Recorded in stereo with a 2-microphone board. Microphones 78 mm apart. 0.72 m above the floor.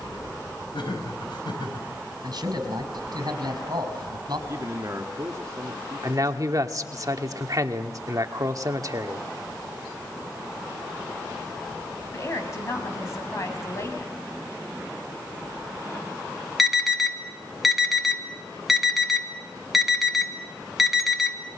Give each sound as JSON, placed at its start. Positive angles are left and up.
{"t": 0.7, "sound": "laughter", "side_deg": 80, "distance_m": 5.0}
{"t": 2.2, "sound": "a man speaking", "side_deg": -60, "distance_m": 4.5}
{"t": 4.5, "sound": "a man speaking", "side_deg": -40, "distance_m": 1.7}
{"t": 6.0, "sound": "a man speaking", "side_deg": -45, "distance_m": 1.7}
{"t": 12.1, "sound": "a woman speaking", "side_deg": 40, "distance_m": 5.0}
{"t": 16.6, "sound": "an alarm", "side_deg": 0, "distance_m": 2.0}